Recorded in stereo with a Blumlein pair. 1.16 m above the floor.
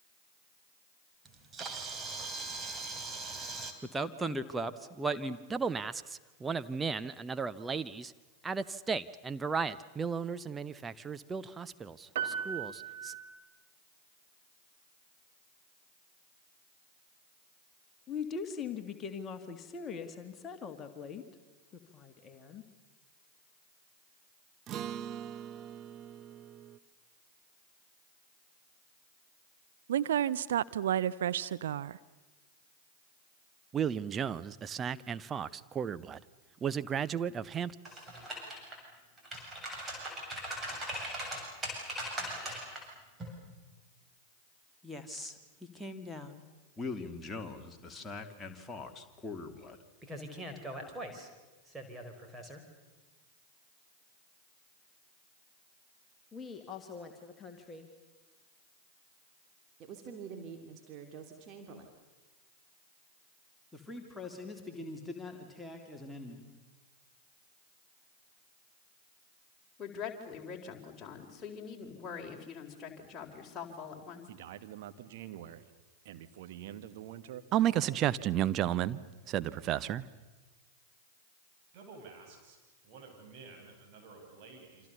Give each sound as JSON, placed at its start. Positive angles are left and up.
{"t": 1.2, "sound": "a camera shutter", "azimuth_deg": -20, "distance_m": 3.0}
{"t": 3.8, "sound": "a man speaking", "azimuth_deg": -10, "distance_m": 1.2}
{"t": 5.5, "sound": "a man speaking", "azimuth_deg": -15, "distance_m": 0.7}
{"t": 9.9, "sound": "a man speaking", "azimuth_deg": -15, "distance_m": 0.9}
{"t": 12.2, "sound": "a piano", "azimuth_deg": -60, "distance_m": 2.5}
{"t": 18.1, "sound": "a woman speaking", "azimuth_deg": 25, "distance_m": 2.5}
{"t": 24.7, "sound": "a guitar", "azimuth_deg": -35, "distance_m": 0.9}
{"t": 29.9, "sound": "a woman speaking", "azimuth_deg": -60, "distance_m": 0.6}
{"t": 33.7, "sound": "a man speaking", "azimuth_deg": -20, "distance_m": 0.8}
{"t": 37.9, "sound": "typing on a keyboard", "azimuth_deg": -20, "distance_m": 8.0}
{"t": 44.8, "sound": "a woman speaking", "azimuth_deg": 0, "distance_m": 2.5}
{"t": 46.8, "sound": "a man speaking", "azimuth_deg": 15, "distance_m": 2.5}
{"t": 50.0, "sound": "a man speaking", "azimuth_deg": -10, "distance_m": 5.0}
{"t": 56.3, "sound": "a woman speaking", "azimuth_deg": 15, "distance_m": 2.0}
{"t": 59.8, "sound": "a woman speaking", "azimuth_deg": -35, "distance_m": 3.0}
{"t": 63.7, "sound": "a man speaking", "azimuth_deg": 5, "distance_m": 3.5}
{"t": 69.8, "sound": "a woman speaking", "azimuth_deg": 20, "distance_m": 4.0}
{"t": 74.3, "sound": "a man speaking", "azimuth_deg": -55, "distance_m": 1.6}
{"t": 77.5, "sound": "a man speaking", "azimuth_deg": -35, "distance_m": 0.9}
{"t": 81.7, "sound": "a man speaking", "azimuth_deg": -40, "distance_m": 9.0}